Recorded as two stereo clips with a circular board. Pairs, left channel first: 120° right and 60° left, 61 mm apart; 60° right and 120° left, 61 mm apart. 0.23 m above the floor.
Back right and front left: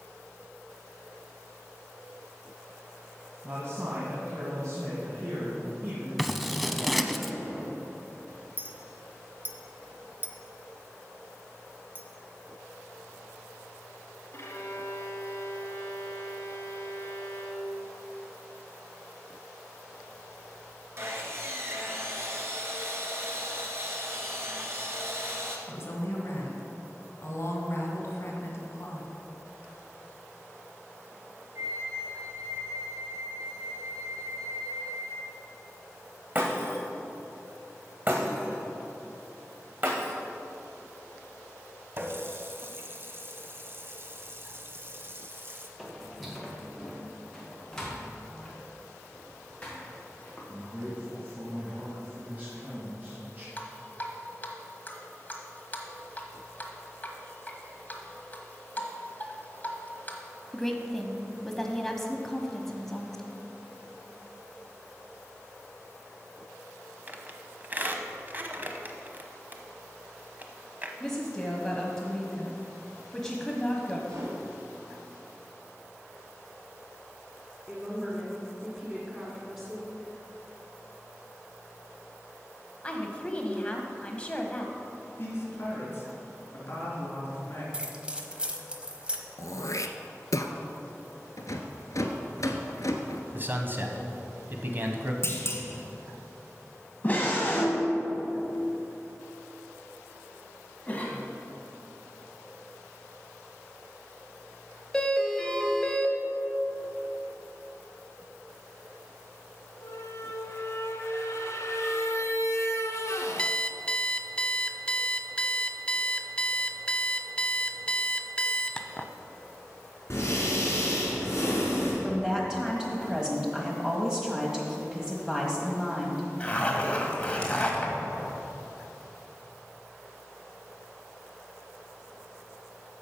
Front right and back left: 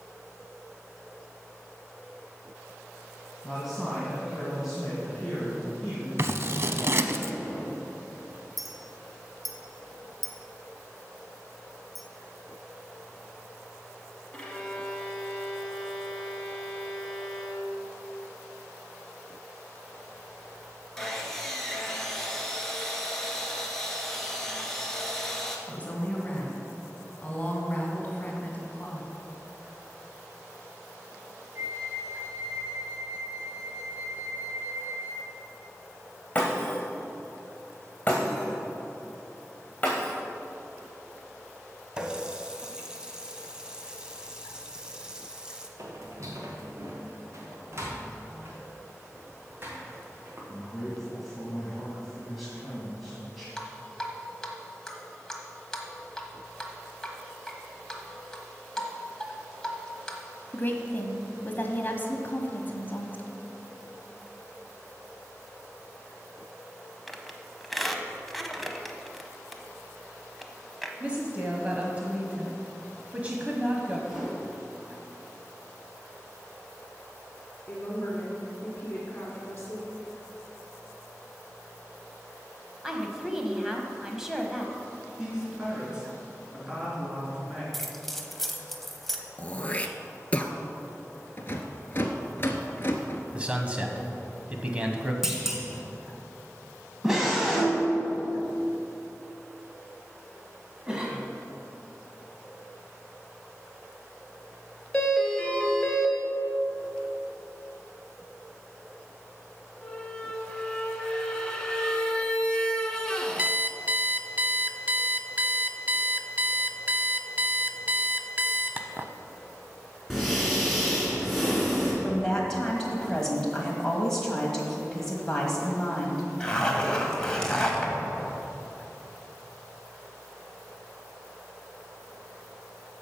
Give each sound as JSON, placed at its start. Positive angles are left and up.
{"t": 3.4, "sound": "a man speaking", "azimuth_deg": 35, "distance_m": 1.7}
{"t": 6.2, "sound": "scissors", "azimuth_deg": 150, "distance_m": 0.6}
{"t": 8.6, "sound": "a clink", "azimuth_deg": 30, "distance_m": 0.7}
{"t": 14.3, "sound": "a violin", "azimuth_deg": -130, "distance_m": 1.4}
{"t": 21.0, "sound": "sawing", "azimuth_deg": 25, "distance_m": 1.5}
{"t": 25.7, "sound": "a woman speaking", "azimuth_deg": -115, "distance_m": 2.0}
{"t": 31.6, "sound": "a flute", "azimuth_deg": 80, "distance_m": 3.0}
{"t": 36.4, "sound": "breaking glass", "azimuth_deg": 10, "distance_m": 3.0}
{"t": 42.0, "sound": "a running tap", "azimuth_deg": 50, "distance_m": 0.9}
{"t": 45.8, "sound": "footsteps", "azimuth_deg": 145, "distance_m": 2.5}
{"t": 50.5, "sound": "a man speaking", "azimuth_deg": 30, "distance_m": 1.9}
{"t": 53.6, "sound": "dripping", "azimuth_deg": -125, "distance_m": 1.2}
{"t": 60.5, "sound": "a woman speaking", "azimuth_deg": -40, "distance_m": 1.2}
{"t": 67.1, "sound": "a squeak", "azimuth_deg": 25, "distance_m": 0.8}
{"t": 71.0, "sound": "a woman speaking", "azimuth_deg": 165, "distance_m": 1.1}
{"t": 74.1, "sound": "a whoosh", "azimuth_deg": 30, "distance_m": 2.5}
{"t": 77.7, "sound": "a woman speaking", "azimuth_deg": -5, "distance_m": 1.7}
{"t": 82.8, "sound": "a woman speaking", "azimuth_deg": -165, "distance_m": 1.2}
{"t": 85.2, "sound": "a man speaking", "azimuth_deg": -165, "distance_m": 3.5}
{"t": 87.7, "sound": "keys jangling", "azimuth_deg": 20, "distance_m": 0.9}
{"t": 89.4, "sound": "throat clearing", "azimuth_deg": -125, "distance_m": 0.7}
{"t": 91.4, "sound": "a rattle", "azimuth_deg": -110, "distance_m": 0.9}
{"t": 93.3, "sound": "a man speaking", "azimuth_deg": 60, "distance_m": 1.1}
{"t": 95.2, "sound": "a clunk", "azimuth_deg": -155, "distance_m": 1.5}
{"t": 97.0, "sound": "a scream", "azimuth_deg": -160, "distance_m": 1.5}
{"t": 100.9, "sound": "a cough", "azimuth_deg": -170, "distance_m": 1.6}
{"t": 104.9, "sound": "a doorbell", "azimuth_deg": -55, "distance_m": 1.5}
{"t": 109.8, "sound": "a squeak", "azimuth_deg": -135, "distance_m": 0.9}
{"t": 113.4, "sound": "an alarm clock", "azimuth_deg": 170, "distance_m": 0.6}
{"t": 120.1, "sound": "breathing", "azimuth_deg": -150, "distance_m": 3.0}
{"t": 122.0, "sound": "a woman speaking", "azimuth_deg": 5, "distance_m": 1.5}
{"t": 126.4, "sound": "a zipper", "azimuth_deg": -110, "distance_m": 1.4}